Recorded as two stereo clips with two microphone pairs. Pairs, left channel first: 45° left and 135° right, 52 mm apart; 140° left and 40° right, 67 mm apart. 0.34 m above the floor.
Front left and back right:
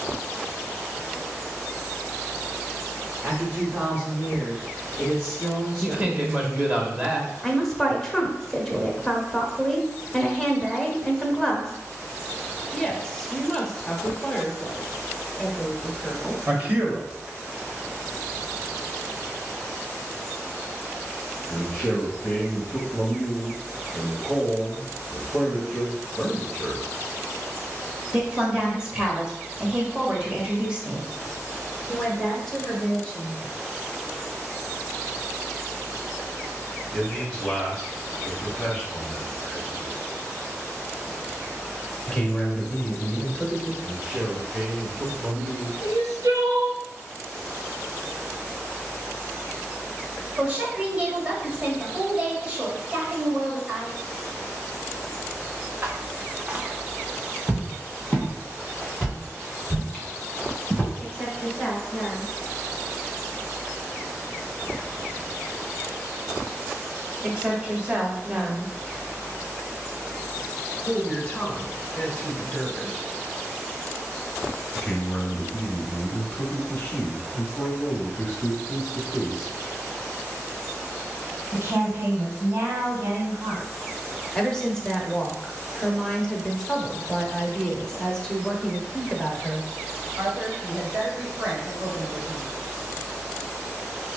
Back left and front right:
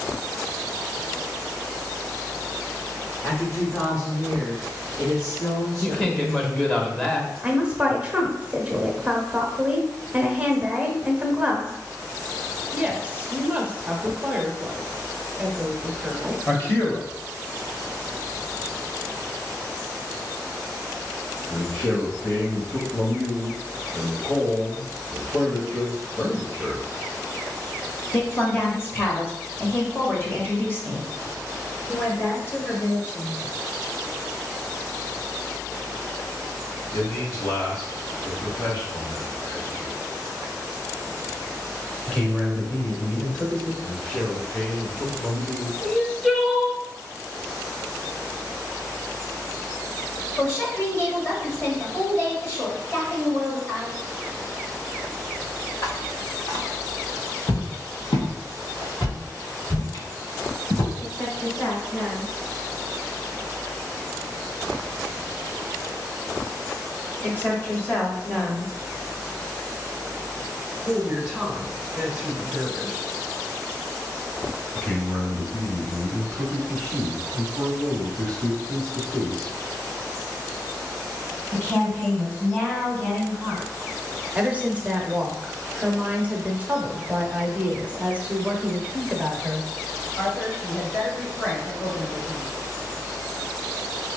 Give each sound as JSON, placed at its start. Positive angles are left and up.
{"t": 3.2, "sound": "a woman speaking", "azimuth_deg": 175, "distance_m": 2.0}
{"t": 5.8, "sound": "a man speaking", "azimuth_deg": -160, "distance_m": 0.9}
{"t": 7.4, "sound": "a woman speaking", "azimuth_deg": -15, "distance_m": 1.1}
{"t": 12.7, "sound": "a woman speaking", "azimuth_deg": -15, "distance_m": 0.9}
{"t": 16.5, "sound": "a man speaking", "azimuth_deg": 180, "distance_m": 1.4}
{"t": 21.5, "sound": "a man speaking", "azimuth_deg": 135, "distance_m": 1.3}
{"t": 28.1, "sound": "a woman speaking", "azimuth_deg": 165, "distance_m": 1.3}
{"t": 31.9, "sound": "a woman speaking", "azimuth_deg": 115, "distance_m": 1.5}
{"t": 36.9, "sound": "a man speaking", "azimuth_deg": 120, "distance_m": 2.0}
{"t": 42.1, "sound": "a man speaking", "azimuth_deg": 80, "distance_m": 1.3}
{"t": 43.8, "sound": "a man speaking", "azimuth_deg": -175, "distance_m": 1.0}
{"t": 45.8, "sound": "crying", "azimuth_deg": -140, "distance_m": 2.0}
{"t": 50.4, "sound": "a woman speaking", "azimuth_deg": 170, "distance_m": 1.7}
{"t": 55.8, "sound": "footsteps", "azimuth_deg": 175, "distance_m": 1.3}
{"t": 61.0, "sound": "a woman speaking", "azimuth_deg": 110, "distance_m": 2.0}
{"t": 67.2, "sound": "a woman speaking", "azimuth_deg": 170, "distance_m": 1.4}
{"t": 70.8, "sound": "a woman speaking", "azimuth_deg": 25, "distance_m": 1.4}
{"t": 74.8, "sound": "a man speaking", "azimuth_deg": 85, "distance_m": 1.5}
{"t": 81.5, "sound": "a woman speaking", "azimuth_deg": -165, "distance_m": 2.0}
{"t": 84.3, "sound": "a woman speaking", "azimuth_deg": -15, "distance_m": 0.9}
{"t": 90.2, "sound": "a woman speaking", "azimuth_deg": 180, "distance_m": 1.5}